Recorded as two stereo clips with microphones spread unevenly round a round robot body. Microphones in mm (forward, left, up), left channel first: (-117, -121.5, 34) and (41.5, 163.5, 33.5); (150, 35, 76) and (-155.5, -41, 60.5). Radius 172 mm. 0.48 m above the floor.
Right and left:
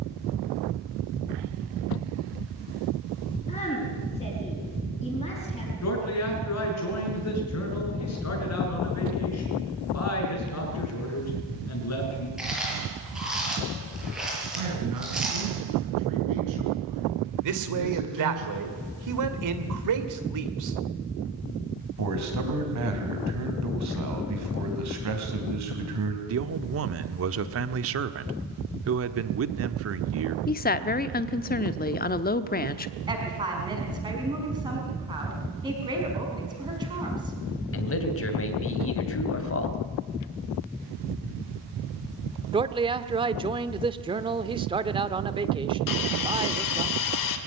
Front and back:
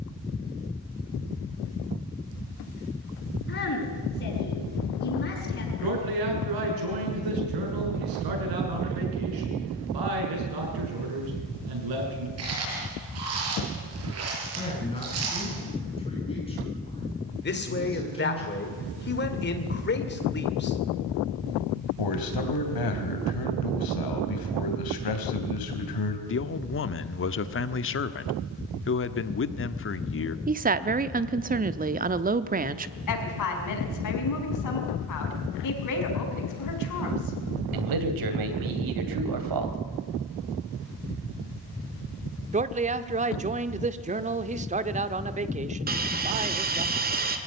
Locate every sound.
3.5 s a woman speaking: 40° right, 4.5 m
5.8 s a man speaking: 160° right, 6.5 m
12.4 s chewing: 150° left, 7.5 m
14.6 s a man speaking: 85° left, 7.5 m
17.4 s a man speaking: 65° left, 2.5 m
22.0 s a man speaking: 20° left, 3.5 m
26.3 s a man speaking: 45° left, 1.2 m
30.5 s a woman speaking: 150° right, 0.9 m
33.1 s a woman speaking: 15° right, 5 m
37.7 s a man speaking: 165° right, 3 m
42.5 s a man speaking: 135° left, 1.1 m
45.9 s a hiss: 110° right, 1.9 m